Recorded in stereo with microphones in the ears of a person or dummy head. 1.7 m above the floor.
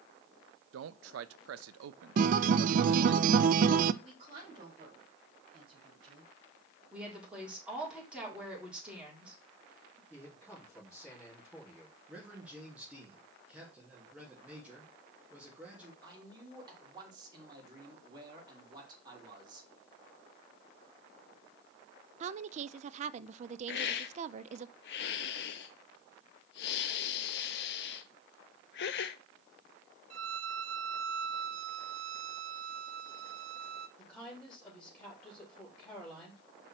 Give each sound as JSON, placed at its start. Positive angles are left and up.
{"t": 0.7, "sound": "a man speaking", "side_deg": -80, "distance_m": 0.6}
{"t": 2.2, "sound": "a guitar", "side_deg": -50, "distance_m": 0.5}
{"t": 4.0, "sound": "a woman speaking", "side_deg": -35, "distance_m": 3.5}
{"t": 6.9, "sound": "a woman speaking", "side_deg": -10, "distance_m": 3.5}
{"t": 10.1, "sound": "a man speaking", "side_deg": 5, "distance_m": 3.5}
{"t": 12.1, "sound": "a man speaking", "side_deg": -10, "distance_m": 2.0}
{"t": 16.0, "sound": "a man speaking", "side_deg": -25, "distance_m": 3.5}
{"t": 22.2, "sound": "a woman speaking", "side_deg": -40, "distance_m": 0.5}
{"t": 23.7, "sound": "a hiss", "side_deg": 65, "distance_m": 0.7}
{"t": 30.1, "sound": "a violin", "side_deg": -80, "distance_m": 0.6}
{"t": 34.0, "sound": "a woman speaking", "side_deg": 10, "distance_m": 4.5}